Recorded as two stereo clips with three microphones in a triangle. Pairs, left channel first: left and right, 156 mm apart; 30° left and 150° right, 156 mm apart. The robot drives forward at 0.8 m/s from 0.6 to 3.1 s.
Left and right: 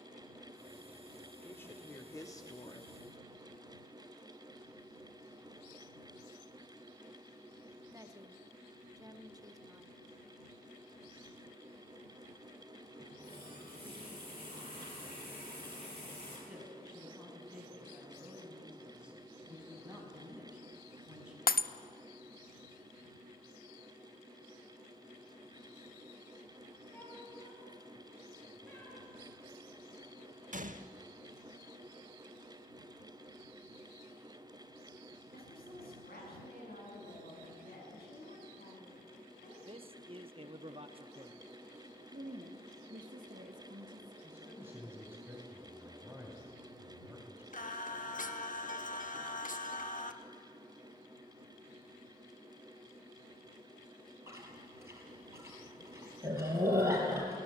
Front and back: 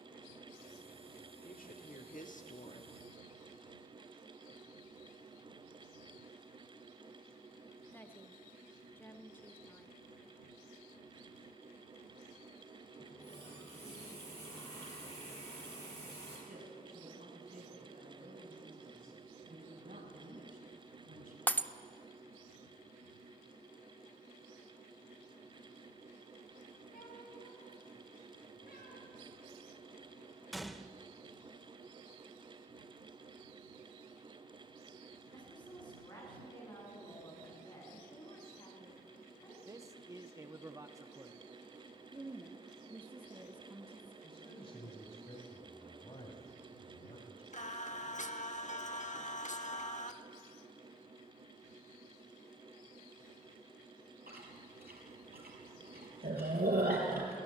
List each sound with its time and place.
1.4 s a woman speaking: 15° left, 1.6 m; by 3.0 s 60° left, 0.7 m
7.9 s a woman speaking: 40° right, 1.1 m
13.0 s a running tap: 80° left, 9.5 m
16.5 s a woman speaking: 175° right, 5.5 m
21.5 s breaking glass: 110° left, 0.5 m
26.9 s a cat meowing: 15° left, 8 m
30.5 s a gunshot: 60° right, 0.7 m
35.3 s a woman speaking: 90° left, 6.5 m
39.6 s a man speaking: 95° right, 0.7 m
42.1 s a woman speaking: 90° right, 1.1 m
44.2 s a man speaking: 20° right, 2 m
47.5 s singing: 65° left, 0.9 m
54.3 s chewing: 165° right, 3 m